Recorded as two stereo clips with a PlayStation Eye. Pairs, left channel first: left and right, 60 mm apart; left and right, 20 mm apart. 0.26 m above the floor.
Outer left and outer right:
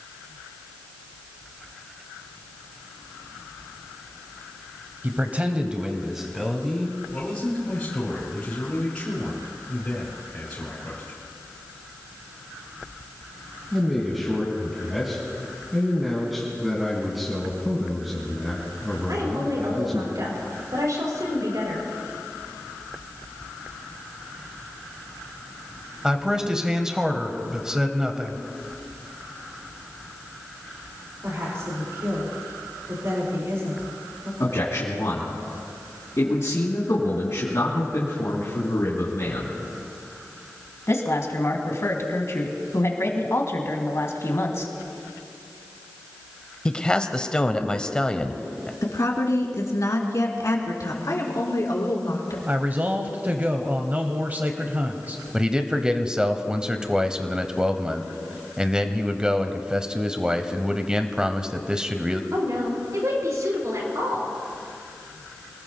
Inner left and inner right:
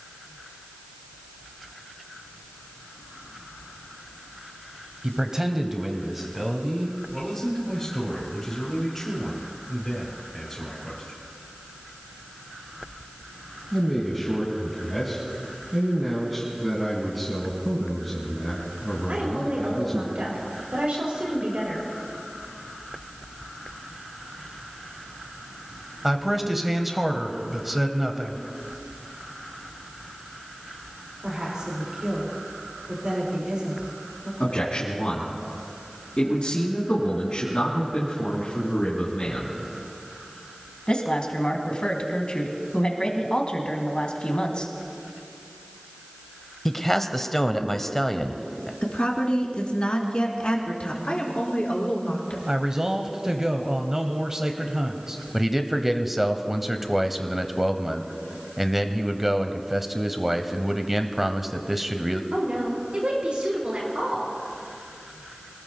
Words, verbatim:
He pretended to invisibility. Well, listen to my story, which is a really true one, and then answer my question. I made a short address and announced that I would sell photos of that around. I am only a little knocked up, but I shall soon be better. I pressed his hands harder, but said nothing. Perhaps it would kill, but then if he isn't... Objection one. It would seem that the woman should not have been formed from the rib of man. This last remark referred to Gertrude, who had greatly altered during the last few months. He cast the stone at my stallion. The property is not yet advertised. I am only a little knocked up. I resolved to go on no more sacred hunts. But he did forget himself once or twice within a twelvemonth, and then he would go and confess to his wife, and would again promise that this should really... Oh no, it wouldn't be suitable at all.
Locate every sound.
5.0 s a man speaking: 30° right (ahead or behind), 1.1 m; by 7.0 s 5° left (ahead or behind), 1.4 m
7.1 s a man speaking: 15° left (ahead or behind), 6.5 m
13.7 s a man speaking: centre (ahead or behind), 2.5 m
19.1 s a woman speaking: 70° right (ahead or behind), 6.5 m
26.0 s a man speaking: 10° right (ahead or behind), 1.2 m
31.2 s a woman speaking: 45° right (ahead or behind), 6 m
34.4 s a man speaking: 55° left (ahead or behind), 3 m
40.9 s a woman speaking: 50° left (ahead or behind), 2 m
46.6 s a man speaking: 15° left (ahead or behind), 0.9 m
48.8 s a woman speaking: 60° left (ahead or behind), 3 m
51.0 s a woman speaking: 65° left (ahead or behind), 4.5 m
52.5 s a man speaking: 30° right (ahead or behind), 1.1 m
55.3 s a man speaking: 15° right (ahead or behind), 1.0 m
62.3 s a woman speaking: 60° right (ahead or behind), 5.5 m